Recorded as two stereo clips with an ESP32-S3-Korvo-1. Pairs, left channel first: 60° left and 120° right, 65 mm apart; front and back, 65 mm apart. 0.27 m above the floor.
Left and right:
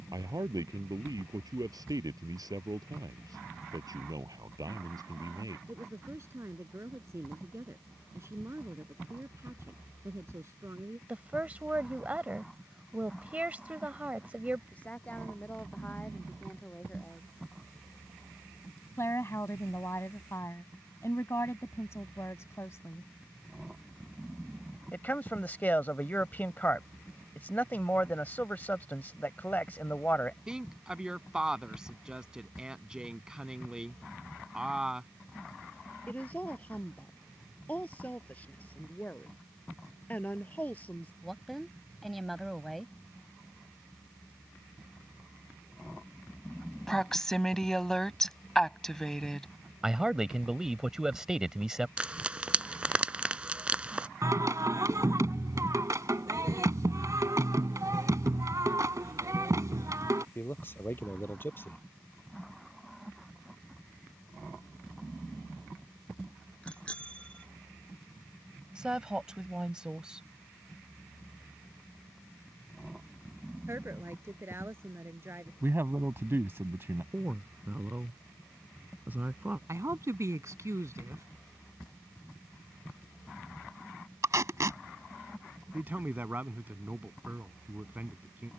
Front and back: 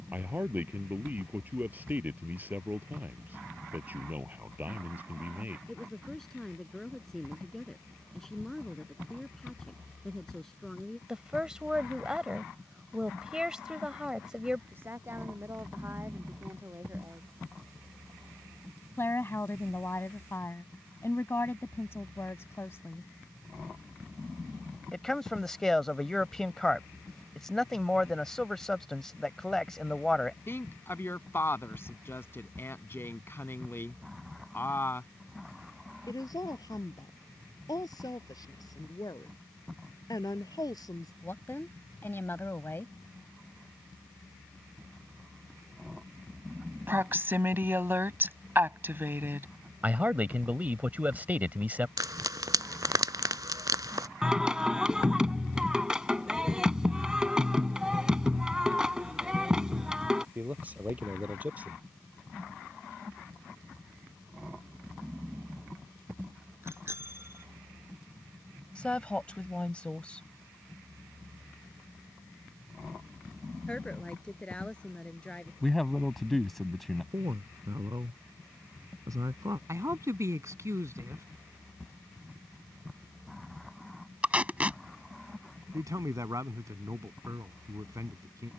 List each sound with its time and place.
0.1 s a man speaking: 120° right
5.7 s a woman speaking: 80° right
11.1 s a woman speaking: 120° right
14.7 s a woman speaking: 125° left
19.0 s a woman speaking: 35° left
24.9 s a man speaking: 75° left
30.5 s a woman speaking: 45° right
36.1 s a woman speaking: 5° right
41.2 s a woman speaking: 30° right
46.9 s a woman speaking: 140° left
49.8 s a man speaking: 170° left
52.0 s frying: 170° left
54.2 s singing: 105° right
60.4 s a man speaking: 115° left
66.6 s a bicycle bell: 130° left
68.8 s a woman speaking: 55° right
73.7 s a woman speaking: 70° right
75.6 s a man speaking: 85° right
77.1 s a woman speaking: straight behind
79.7 s a man speaking: 150° right
84.2 s tape being pulled: 115° right
85.7 s a man speaking: 175° right